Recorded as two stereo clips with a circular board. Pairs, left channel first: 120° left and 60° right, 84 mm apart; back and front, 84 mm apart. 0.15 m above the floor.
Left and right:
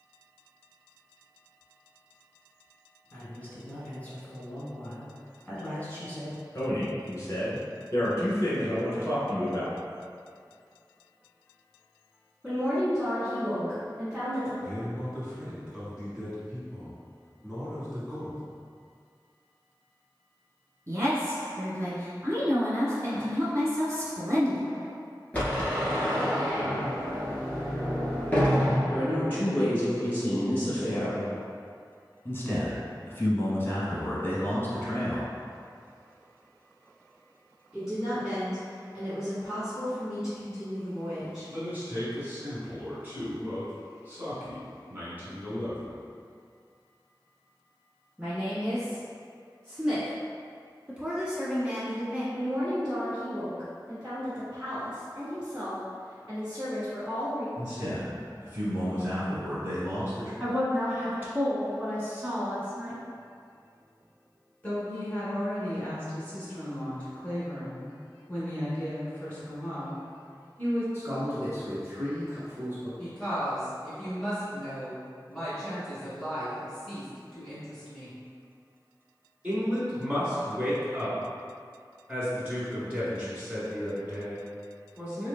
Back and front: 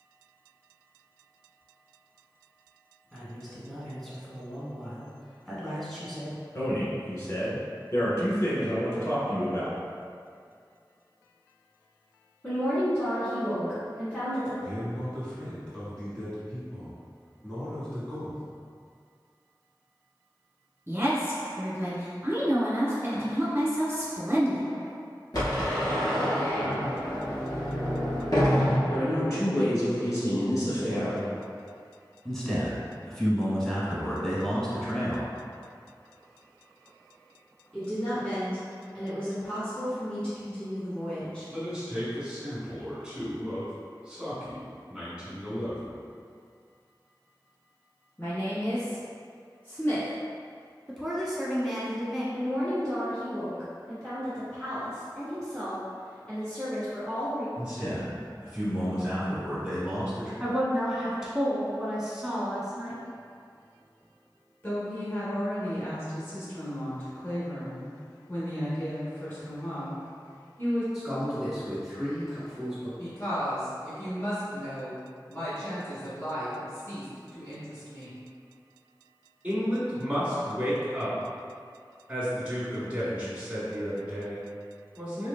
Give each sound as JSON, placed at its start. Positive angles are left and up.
{"t": 3.1, "sound": "a man speaking", "azimuth_deg": 100, "distance_m": 1.1}
{"t": 6.5, "sound": "a man speaking", "azimuth_deg": 155, "distance_m": 1.4}
{"t": 12.4, "sound": "a woman speaking", "azimuth_deg": -130, "distance_m": 1.8}
{"t": 14.6, "sound": "a man speaking", "azimuth_deg": -125, "distance_m": 1.9}
{"t": 20.9, "sound": "a woman speaking", "azimuth_deg": -45, "distance_m": 1.4}
{"t": 25.3, "sound": "a door slam", "azimuth_deg": -170, "distance_m": 1.6}
{"t": 28.9, "sound": "a woman speaking", "azimuth_deg": 175, "distance_m": 1.5}
{"t": 32.2, "sound": "a man speaking", "azimuth_deg": 100, "distance_m": 1.1}
{"t": 37.7, "sound": "a woman speaking", "azimuth_deg": -130, "distance_m": 1.5}
{"t": 41.5, "sound": "a man speaking", "azimuth_deg": -65, "distance_m": 1.5}
{"t": 48.2, "sound": "a woman speaking", "azimuth_deg": -135, "distance_m": 1.6}
{"t": 50.9, "sound": "a woman speaking", "azimuth_deg": -100, "distance_m": 1.1}
{"t": 52.3, "sound": "a woman speaking", "azimuth_deg": -115, "distance_m": 1.5}
{"t": 57.6, "sound": "a man speaking", "azimuth_deg": -45, "distance_m": 1.8}
{"t": 60.4, "sound": "a woman speaking", "azimuth_deg": -75, "distance_m": 1.1}
{"t": 64.6, "sound": "a woman speaking", "azimuth_deg": 170, "distance_m": 1.7}
{"t": 70.9, "sound": "a man speaking", "azimuth_deg": -80, "distance_m": 1.3}
{"t": 73.0, "sound": "a woman speaking", "azimuth_deg": -165, "distance_m": 1.8}
{"t": 79.4, "sound": "a man speaking", "azimuth_deg": -45, "distance_m": 1.2}